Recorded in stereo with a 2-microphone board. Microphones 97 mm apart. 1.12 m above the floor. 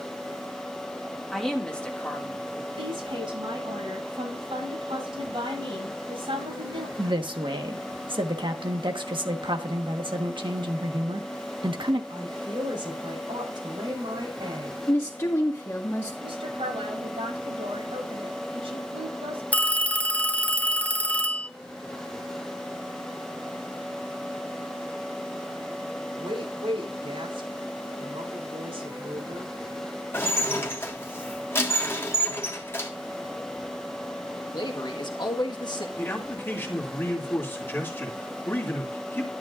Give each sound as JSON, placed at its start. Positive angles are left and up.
{"t": 1.3, "sound": "a woman speaking", "side_deg": 0, "distance_m": 2.0}
{"t": 2.8, "sound": "a woman speaking", "side_deg": -55, "distance_m": 7.5}
{"t": 7.0, "sound": "a woman speaking", "side_deg": -55, "distance_m": 1.3}
{"t": 12.1, "sound": "a woman speaking", "side_deg": -50, "distance_m": 5.0}
{"t": 14.9, "sound": "a woman speaking", "side_deg": 25, "distance_m": 1.8}
{"t": 16.2, "sound": "a woman speaking", "side_deg": -60, "distance_m": 7.0}
{"t": 19.5, "sound": "a phone ringing", "side_deg": 15, "distance_m": 0.6}
{"t": 26.2, "sound": "a woman speaking", "side_deg": -65, "distance_m": 3.5}
{"t": 30.1, "sound": "dishes clattering", "side_deg": 25, "distance_m": 1.7}
{"t": 34.5, "sound": "a man speaking", "side_deg": 50, "distance_m": 1.5}
{"t": 36.0, "sound": "a man speaking", "side_deg": 25, "distance_m": 2.5}